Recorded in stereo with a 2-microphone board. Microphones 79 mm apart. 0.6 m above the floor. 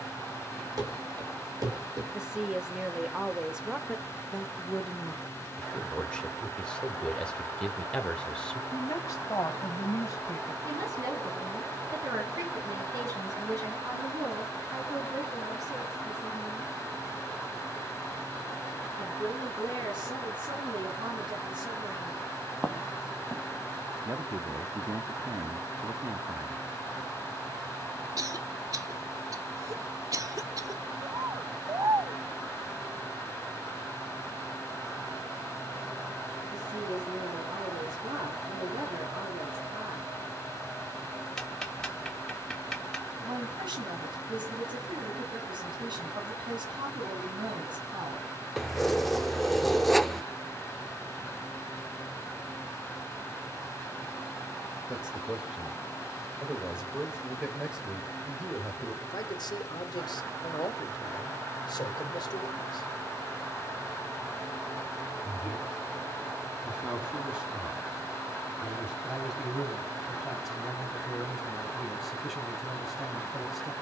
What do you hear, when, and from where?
0.8 s running footsteps: 55° right (ahead or behind), 7 m; by 2.0 s 50° right (ahead or behind), 6.5 m
2.1 s a woman speaking: 10° right (ahead or behind), 1.7 m
3.9 s a woman speaking: 10° left (ahead or behind), 1.5 m
5.6 s a man speaking: 10° left (ahead or behind), 2.5 m
8.7 s a woman speaking: 40° left (ahead or behind), 3 m
10.6 s a woman speaking: 50° right (ahead or behind), 6 m
13.8 s a woman speaking: 55° right (ahead or behind), 8 m
19.0 s a woman speaking: 75° right (ahead or behind), 6 m
22.6 s footsteps: 10° right (ahead or behind), 3 m
24.1 s a man speaking: 40° right (ahead or behind), 0.8 m
28.2 s a cough: 50° right (ahead or behind), 1.3 m
31.0 s a bird: 55° right (ahead or behind), 0.8 m
36.5 s a woman speaking: 60° right (ahead or behind), 9.5 m
41.4 s ticking: 10° left (ahead or behind), 3 m
43.2 s a woman speaking: 75° right (ahead or behind), 4.5 m
48.6 s keys jangling: 5° left (ahead or behind), 0.7 m
54.9 s a man speaking: 10° right (ahead or behind), 3 m
59.0 s a man speaking: 65° left (ahead or behind), 2 m
65.2 s a man speaking: 15° right (ahead or behind), 5.5 m
69.0 s a man speaking: centre (ahead or behind), 4.5 m